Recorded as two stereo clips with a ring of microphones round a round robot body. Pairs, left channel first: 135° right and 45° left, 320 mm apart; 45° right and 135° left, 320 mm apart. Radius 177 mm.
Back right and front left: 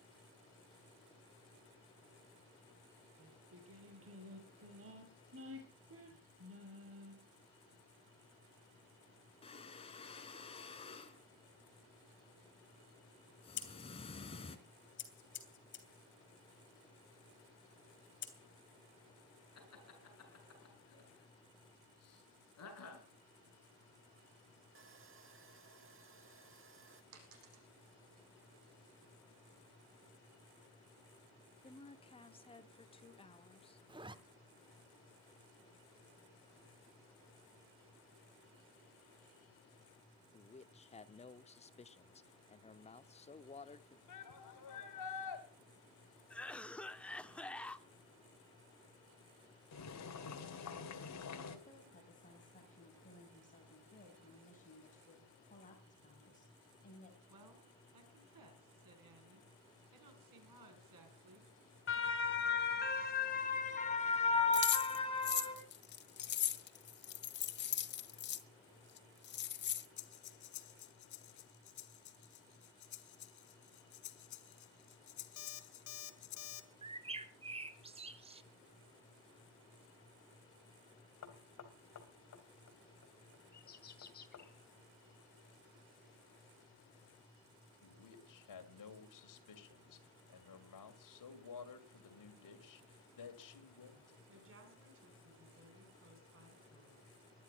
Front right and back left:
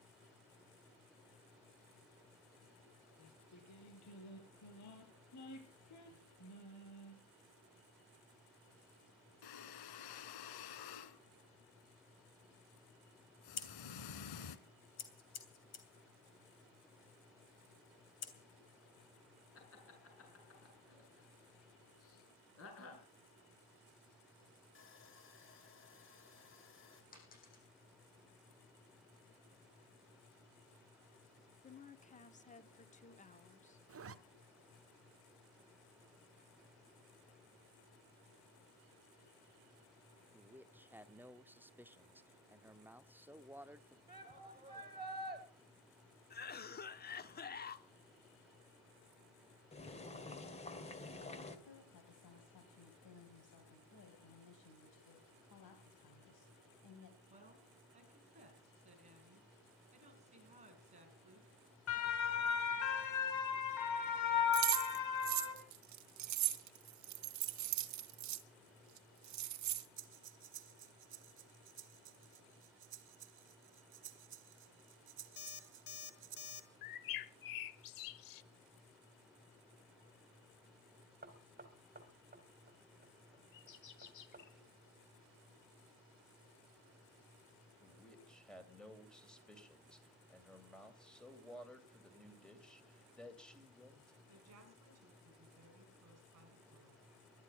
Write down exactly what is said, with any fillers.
Beginning to look a lot like Christmas. Simmer a calf's head for two hours. The witch had no suspicions, and her mouth so watered that the satisfaction of pulling himself in good on a mission which would collapse Paris, in that, well, I confess, said Henry, I don't see how exactly. Had no suspicions, and her mouth so watered for the new dish that she went. The Jasmine took his very close by the door,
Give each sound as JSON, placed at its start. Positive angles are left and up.
{"t": 3.2, "sound": "singing", "azimuth_deg": -5, "distance_m": 4.0}
{"t": 9.4, "sound": "breathing", "azimuth_deg": -60, "distance_m": 1.3}
{"t": 13.6, "sound": "scissors", "azimuth_deg": -80, "distance_m": 3.0}
{"t": 19.6, "sound": "laughter", "azimuth_deg": -95, "distance_m": 6.5}
{"t": 24.8, "sound": "sawing", "azimuth_deg": 0, "distance_m": 2.5}
{"t": 27.1, "sound": "a dropped coin", "azimuth_deg": 20, "distance_m": 6.0}
{"t": 31.6, "sound": "a woman speaking", "azimuth_deg": -80, "distance_m": 1.3}
{"t": 33.9, "sound": "a zipper", "azimuth_deg": 115, "distance_m": 0.8}
{"t": 40.3, "sound": "a man speaking", "azimuth_deg": -155, "distance_m": 0.8}
{"t": 44.1, "sound": "a shout", "azimuth_deg": -150, "distance_m": 2.5}
{"t": 46.3, "sound": "a cough", "azimuth_deg": -50, "distance_m": 1.0}
{"t": 49.7, "sound": "boiling", "azimuth_deg": -110, "distance_m": 2.5}
{"t": 51.7, "sound": "a woman speaking", "azimuth_deg": -70, "distance_m": 3.0}
{"t": 57.3, "sound": "a woman speaking", "azimuth_deg": 65, "distance_m": 5.5}
{"t": 61.9, "sound": "a siren", "azimuth_deg": -85, "distance_m": 2.0}
{"t": 64.5, "sound": "keys jangling", "azimuth_deg": 170, "distance_m": 1.4}
{"t": 70.0, "sound": "breathing", "azimuth_deg": -170, "distance_m": 1.8}
{"t": 75.4, "sound": "an alarm clock", "azimuth_deg": -100, "distance_m": 1.9}
{"t": 76.8, "sound": "a bird", "azimuth_deg": -25, "distance_m": 0.9}
{"t": 81.2, "sound": "knocking", "azimuth_deg": -165, "distance_m": 2.5}
{"t": 83.5, "sound": "a bird", "azimuth_deg": -75, "distance_m": 3.5}
{"t": 87.8, "sound": "a man speaking", "azimuth_deg": -130, "distance_m": 2.5}
{"t": 94.3, "sound": "a woman speaking", "azimuth_deg": 95, "distance_m": 4.5}